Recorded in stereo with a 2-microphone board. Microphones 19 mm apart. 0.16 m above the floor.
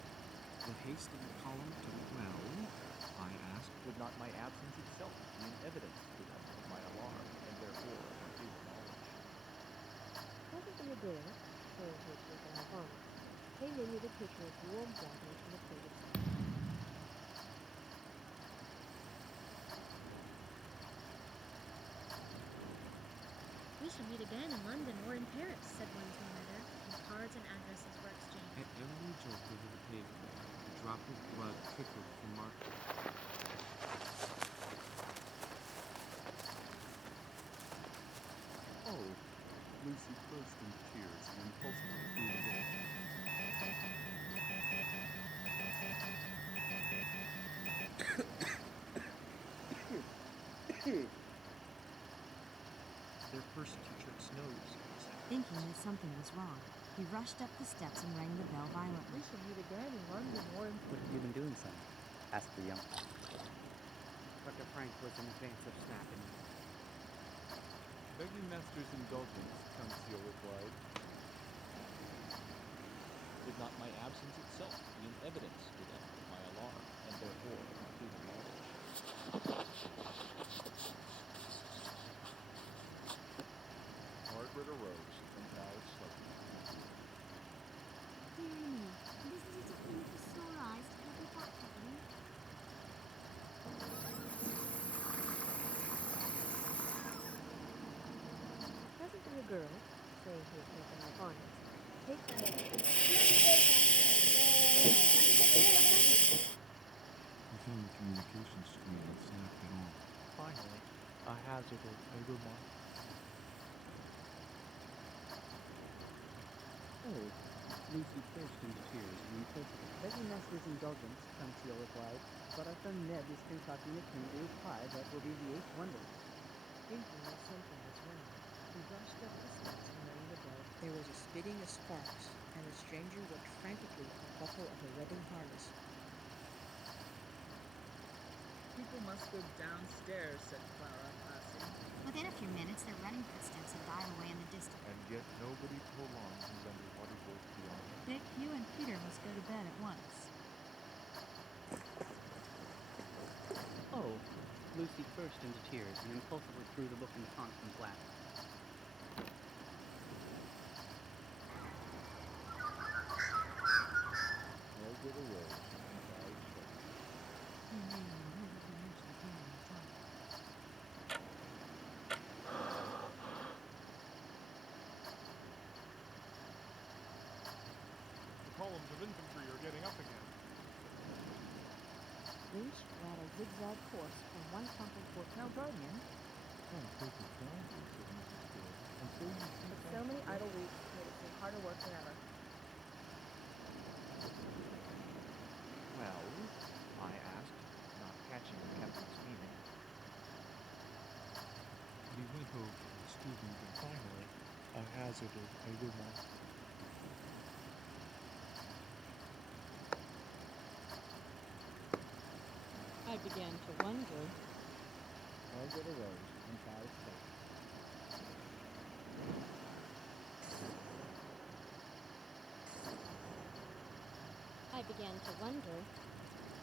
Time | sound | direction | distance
0.7 | a man speaking | 15° right (ahead or behind) | ?
2.1 | a man speaking | 15° right (ahead or behind) | ?
3.8 | a man speaking | 65° right (ahead or behind) | ?
10.5 | a woman speaking | 75° right (ahead or behind) | ?
16.1 | a thud | 70° left (ahead or behind) | ?
23.8 | a woman speaking | 20° right (ahead or behind) | ?
28.6 | a man speaking | 5° right (ahead or behind) | ?
32.6 | running footsteps | 55° left (ahead or behind) | ?
38.9 | a man speaking | 45° left (ahead or behind) | ?
41.6 | an alarm | 60° left (ahead or behind) | ?
48.0 | a cough | 25° right (ahead or behind) | ?
53.3 | a man speaking | 40° right (ahead or behind) | ?
55.3 | a woman speaking | 25° right (ahead or behind) | ?
59.1 | a woman speaking | 65° right (ahead or behind) | ?
60.9 | a man speaking | 65° right (ahead or behind) | ?
62.9 | a splash | 35° right (ahead or behind) | ?
64.5 | a man speaking | 75° left (ahead or behind) | ?
68.1 | a man speaking | 20° left (ahead or behind) | ?
71.0 | a pop | 15° left (ahead or behind) | ?
73.4 | a man speaking | 45° left (ahead or behind) | ?
78.7 | a squeak | 55° left (ahead or behind) | ?
84.3 | a man speaking | 50° right (ahead or behind) | ?
88.4 | a woman speaking | centre (ahead or behind) | ?
93.7 | a running tap | 80° left | ?
99.0 | a woman speaking | centre (ahead or behind) | ?
102.3 | a hiss | 75° left (ahead or behind) | ?
107.5 | a man speaking | 20° right (ahead or behind) | ?
110.4 | a woman speaking | 80° left | ?
117.0 | a man speaking | 35° right (ahead or behind) | ?
120.0 | a man speaking | 10° right (ahead or behind) | ?
126.9 | a woman speaking | 65° right (ahead or behind) | ?
130.8 | a woman speaking | 5° left (ahead or behind) | ?
138.8 | a woman speaking | 45° right (ahead or behind) | ?
142.0 | a woman speaking | 5° right (ahead or behind) | ?
144.8 | a man speaking | 45° left (ahead or behind) | ?
148.1 | a woman speaking | 20° left (ahead or behind) | ?
151.7 | a rattle | 20° right (ahead or behind) | ?
153.9 | a man speaking | 55° right (ahead or behind) | ?
159.1 | tearing paper | 70° left (ahead or behind) | ?
161.5 | a bird | 15° right (ahead or behind) | ?
164.8 | a man speaking | 70° left (ahead or behind) | ?
167.7 | a man speaking | 30° right (ahead or behind) | ?
171.1 | ticking | 25° left (ahead or behind) | ?
172.4 | breathing | 85° left | ?
178.5 | a man speaking | 35° left (ahead or behind) | ?
182.5 | a woman speaking | 60° left (ahead or behind) | ?
185.3 | a man speaking | 55° right (ahead or behind) | ?
186.7 | a man speaking | 30° right (ahead or behind) | ?
189.7 | a woman speaking | 70° right (ahead or behind) | ?
195.9 | a man speaking | 30° right (ahead or behind) | ?
202.1 | a man speaking | 30° right (ahead or behind) | ?
203.8 | a woman speaking | 15° left (ahead or behind) | ?
209.9 | a clap | 60° left (ahead or behind) | ?
213.1 | a woman speaking | 20° right (ahead or behind) | ?
215.5 | a man speaking | 65° left (ahead or behind) | ?
220.4 | an explosion | 60° right (ahead or behind) | ?
224.7 | a woman speaking | 65° right (ahead or behind) | ?